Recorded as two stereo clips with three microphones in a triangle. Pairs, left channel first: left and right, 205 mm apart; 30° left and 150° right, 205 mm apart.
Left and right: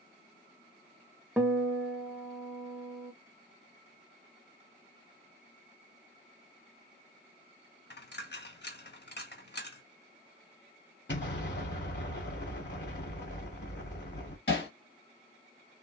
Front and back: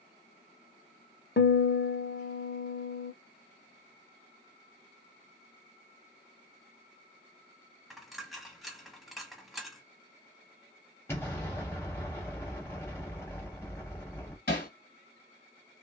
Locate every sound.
1.4 s a guitar: 5° right, 0.6 m
7.9 s a dropped coin: 120° left, 0.6 m
11.1 s an explosion: 105° left, 1.6 m
14.5 s hammering: 70° left, 1.2 m